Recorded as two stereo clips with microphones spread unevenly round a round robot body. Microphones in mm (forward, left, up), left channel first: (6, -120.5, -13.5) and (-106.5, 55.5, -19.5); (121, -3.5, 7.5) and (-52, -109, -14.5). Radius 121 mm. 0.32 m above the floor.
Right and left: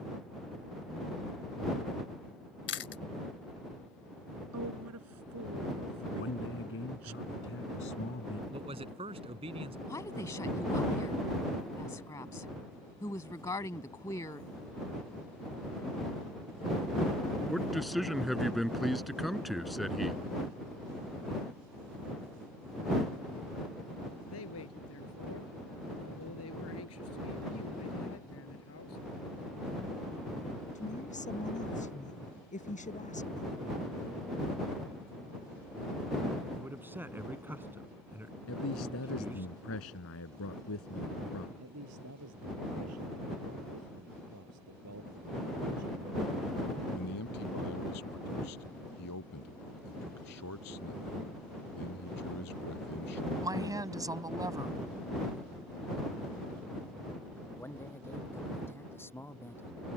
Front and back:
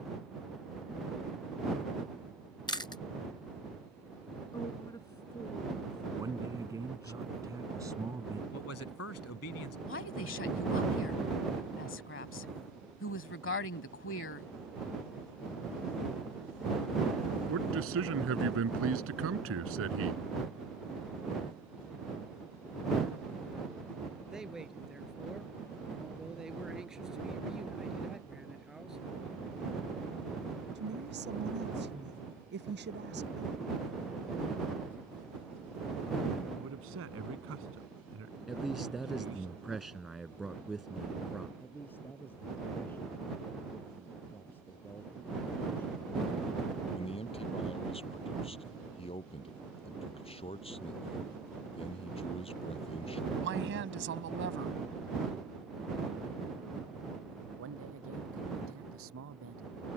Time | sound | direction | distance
2.7 | chewing | 40° right | ?
4.5 | a woman speaking | 105° left | ?
6.1 | a man speaking | 75° right | ?
8.5 | a man speaking | 55° left | ?
9.9 | a woman speaking | 20° left | ?
17.5 | a man speaking | 145° right | ?
24.3 | a man speaking | 60° right | ?
30.8 | a woman speaking | 115° right | ?
36.6 | a man speaking | 155° right | ?
38.5 | a man speaking | 60° right | ?
41.6 | a man speaking | 115° left | ?
46.9 | a man speaking | 30° right | ?
53.4 | a woman speaking | 165° right | ?
57.6 | a man speaking | 135° right | ?